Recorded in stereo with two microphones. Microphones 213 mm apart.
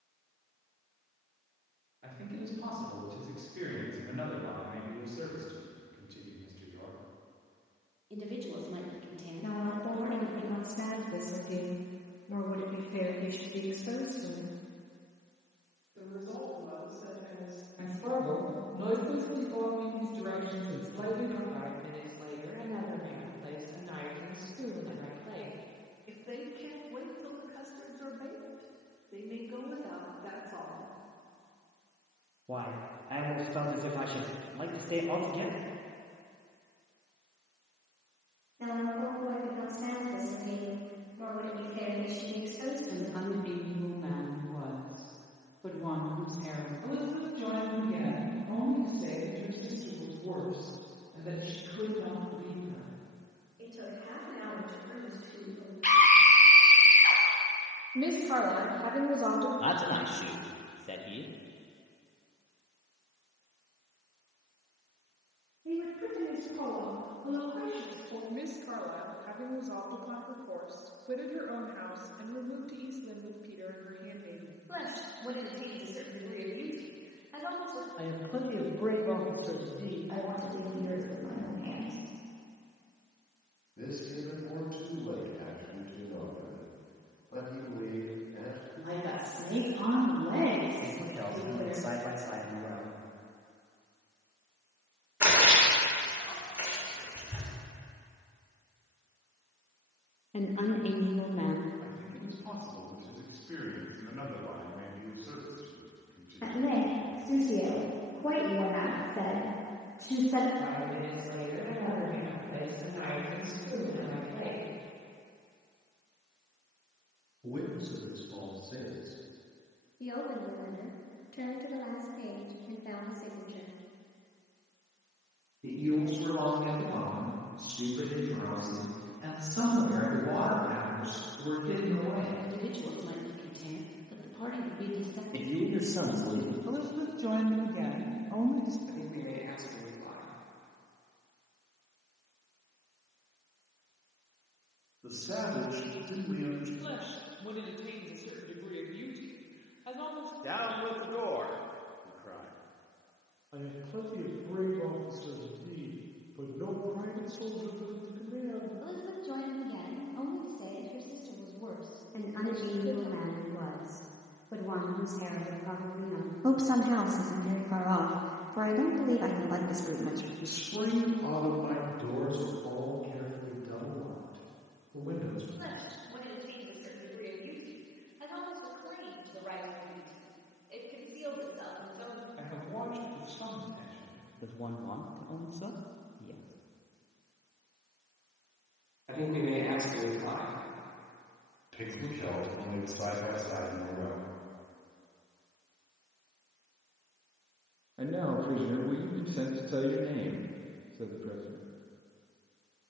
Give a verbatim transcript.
I think it is possible that his experience in another body may be of service to you, continued Mister York. Individuals might be contaminated. Now our poor and could not stand this again, nor would it be fair he should be exposed to it. The result was that as I struggled, noiselessly following his directions and slightly come five minutes later, another man placed a knife and a spoon in my plate. If they can't wait till the custards are baked, they may go without, that's all. Why, I almost felt as if I should like to stay altogether. Now our poor boy could not stand this again, nor would it be fair he should be exposed to an unbeatable man he was, but one whose error. Elizabeth joined him again, only to say that her sister was worse, and that she could not believe her. It took half an hour to prove this to them. Miss Carlyle, having resolved... That's nice, Sue, said he. He would put in his prologue a loquacious for Miss Carlyle, having resolved upon her course, quitted her own house and removed to East Lynne with Peter and her handmaiden. Lest, when it attains a certain degree of beauty, and also... I have plenty of great officers indeed. I want to leave the earth with my own hands. This came more too late, actually, to know him. But he believed and... I got snake on legs. He held them side by side in a row. An unamiable man. I think it is possible that his experience in another line may be of service to you. At length, Susio, quite worn out, said, She said five minutes later, another man placed a knife and spoon in my plate. Witness of this fall says. He opened the letter, turned to the last page, and found the signature. The eels were lying at the bottom, stupid and drowsy, and somewhere the water patterns were hidden away. Individuals might be content, but the party would be defective. If you and your sons leave. Elizabeth joined them again, only to say we may ask for reply. The savage dimly understood. Flesh, when it attains a certain degree of beauty, has almost down with the door, he cried. I have plenty of brave officers indeed, but no private soldier willing to command. Elizabeth joined him again, only to say that her sister was worse. An unamiable man he was, but one whose hair had probably known. Hope somehow isn't very far off, for I don't believe I can like this group much. The spring autumn night doors are all carefully double locked. The windows are closed. When it attains a certain degree of beauty, has almost acclaimed the right of beauty. It conceals itself in its own. I have watched with some attention. With one month to own son? Yes. I think we may ask to reply. Pigs were killed and lived side by side in a row. And now, prisoner, will you consent to tell your name? Said the president.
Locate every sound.
2.0 s a man speaking: 50° right (ahead or behind), 1.7 m
8.1 s a woman speaking: 30° right (ahead or behind), 1.1 m
9.4 s a woman speaking: 45° left (ahead or behind), 0.7 m
15.9 s a woman speaking: 70° right (ahead or behind), 2.0 m
17.8 s a man speaking: 25° right (ahead or behind), 2 m
21.5 s a woman speaking: 20° right (ahead or behind), 0.8 m
26.1 s a woman speaking: 30° right (ahead or behind), 1.9 m
32.5 s a man speaking: 25° right (ahead or behind), 0.8 m
38.6 s a woman speaking: 50° right (ahead or behind), 2.5 m
42.9 s a woman speaking: 5° left (ahead or behind), 1.3 m
46.8 s a woman speaking: 45° right (ahead or behind), 1.3 m
53.6 s a woman speaking: 55° right (ahead or behind), 2.5 m
55.8 s a scream: 40° left (ahead or behind), 0.7 m
58.0 s a woman speaking: 20° right (ahead or behind), 0.8 m
59.6 s a man speaking: 35° left (ahead or behind), 0.6 m
65.7 s a woman speaking: 60° right (ahead or behind), 1.1 m
68.3 s a woman speaking: 50° right (ahead or behind), 0.7 m
74.7 s a woman speaking: 10° right (ahead or behind), 1.1 m
78.0 s a man speaking: 5° left (ahead or behind), 0.9 m
80.1 s a woman speaking: 15° right (ahead or behind), 1.5 m
83.8 s a man speaking: 40° left (ahead or behind), 1.6 m
88.8 s a woman speaking: 55° right (ahead or behind), 0.9 m
90.8 s a man speaking: 15° right (ahead or behind), 1.0 m
95.2 s a splash: 10° right (ahead or behind), 1.6 m
100.3 s a woman speaking: 30° left (ahead or behind), 0.6 m
101.8 s a man speaking: 10° right (ahead or behind), 1.5 m
106.4 s a woman speaking: 15° left (ahead or behind), 1.0 m
110.6 s a woman speaking: 50° right (ahead or behind), 2.5 m
117.4 s a man speaking: 20° right (ahead or behind), 2 m
120.0 s a woman speaking: 45° left (ahead or behind), 0.9 m
125.6 s a woman speaking: 55° right (ahead or behind), 1.8 m
132.4 s a woman speaking: 20° left (ahead or behind), 0.9 m
135.3 s a man speaking: 15° right (ahead or behind), 1.0 m
136.7 s a woman speaking: 15° right (ahead or behind), 0.6 m
138.9 s a man speaking: 45° left (ahead or behind), 1.1 m
145.0 s a man speaking: 15° right (ahead or behind), 1.4 m
146.8 s a woman speaking: 30° left (ahead or behind), 0.8 m
150.4 s a man speaking: 15° left (ahead or behind), 0.7 m
153.5 s a man speaking: 20° right (ahead or behind), 0.8 m
158.8 s a woman speaking: 20° left (ahead or behind), 0.9 m
162.1 s a woman speaking: 15° left (ahead or behind), 0.9 m
166.4 s a woman speaking: 20° right (ahead or behind), 0.6 m
170.4 s a man speaking: 50° left (ahead or behind), 1.1 m
171.9 s a man speaking: 75° right (ahead or behind), 1.7 m
175.6 s a woman speaking: 40° right (ahead or behind), 1.4 m
182.4 s a man speaking: 30° left (ahead or behind), 1.4 m
184.4 s a man speaking: 30° left (ahead or behind), 0.5 m
189.1 s a man speaking: 35° right (ahead or behind), 1.7 m
191.7 s a man speaking: 35° left (ahead or behind), 1.4 m
198.0 s a man speaking: 25° right (ahead or behind), 0.6 m